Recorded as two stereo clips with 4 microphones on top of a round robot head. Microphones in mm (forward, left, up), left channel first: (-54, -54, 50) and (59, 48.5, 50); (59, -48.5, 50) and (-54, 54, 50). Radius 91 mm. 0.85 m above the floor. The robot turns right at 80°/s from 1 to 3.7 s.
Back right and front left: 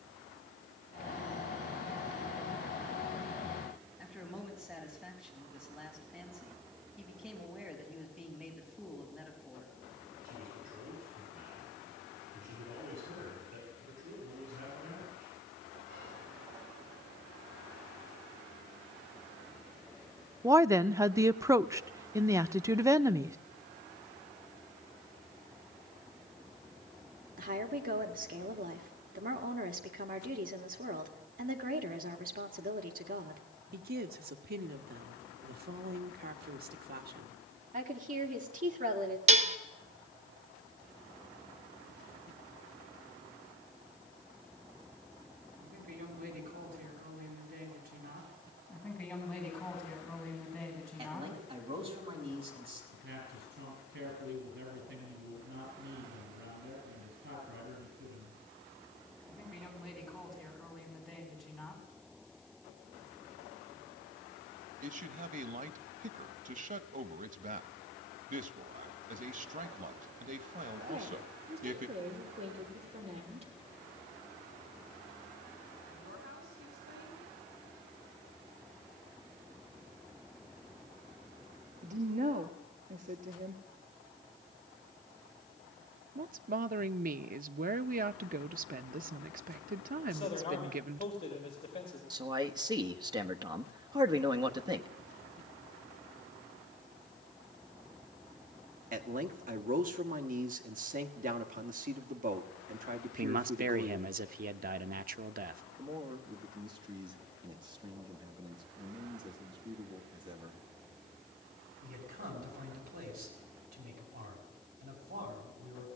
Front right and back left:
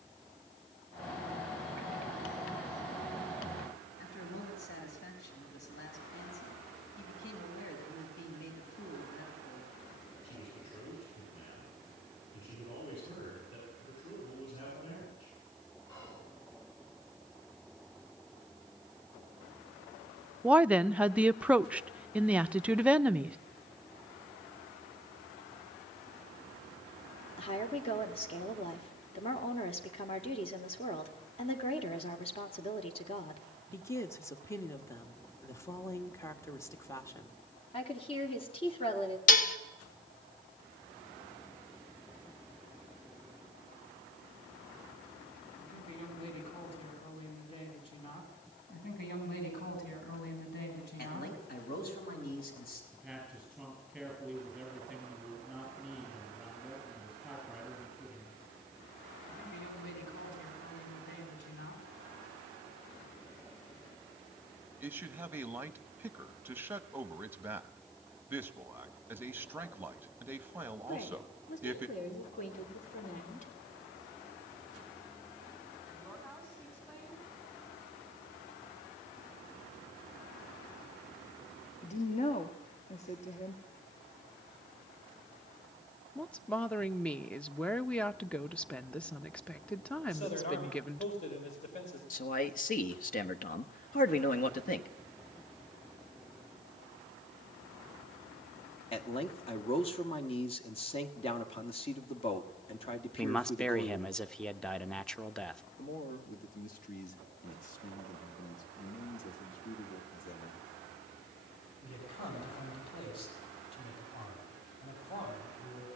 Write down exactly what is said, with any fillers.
After a moment's satisfaction with this last fancy, he became aware that he was being made a fool of Metaphor. She was betrothed to the man, and she had always heard that betrothal was half a marriage. Why then had they approached in the attitude of enemies? The higher we go in the scale of life, the more onerous become our duties in this world, and the greater is our responsibility to God. He gives his opinion of them in the following characteristic fashion. I could hear his teeth rattling. I think the young lady called here early in the day, did she not? I think the young lady called here early in the day, did she not? At length I rose from my knees and tapped his trunk carefully with everything he would not need in the bonnet and his typewriter including. I think the young lady called here early in the day, did she not? It should have a light picker to shut over its back. This will act as a strike light and a file also. Mister If Clare is acquainted with Fernand. Your house, Miss Clare? I didn't know, I said to him. What's bothering me is where we ought to go to spend this unexpected time Southern that's been Army given posted in its defenses. So I see, stammered Tom, hardly knowing what to think. At length I rose from my knees and sank down upon the seat of the boat and tried to peer through the We must bury him as if he had died a natural death. The more with the mysteries in its strange inhabitants remains as inscrutable as ever. We had come to find a place to make a farm, and a farm we were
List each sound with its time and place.
4.0 s a man speaking: 45° right, 5 m
10.2 s a man speaking: 10° left, 9.5 m
15.9 s whispering: 25° left, 8.5 m
20.4 s a woman speaking: 70° left, 0.5 m
27.4 s a woman speaking: 10° left, 2 m
33.7 s a woman speaking: 30° left, 1.4 m
37.7 s a woman speaking: 10° left, 3 m
39.3 s dishes clattering: 5° right, 0.8 m
45.6 s a woman speaking: 15° left, 7 m
48.7 s a woman speaking: 55° right, 8 m
51.0 s a man speaking: 15° right, 5 m
52.9 s a man speaking: 45° left, 7 m
59.2 s a woman speaking: 45° right, 7.5 m
64.8 s a man speaking: 60° left, 1.2 m
70.9 s a woman speaking: 5° right, 3 m
75.9 s a woman speaking: 35° left, 7 m
81.8 s a woman speaking: 5° left, 1.4 m
86.2 s a woman speaking: 40° left, 0.6 m
90.1 s a man speaking: 80° right, 2.5 m
92.1 s a man speaking: 20° right, 1.3 m
98.9 s a man speaking: 10° left, 1.5 m
103.2 s a man speaking: 40° left, 0.8 m
105.8 s a man speaking: 15° right, 2 m
111.8 s a man speaking: 15° left, 7 m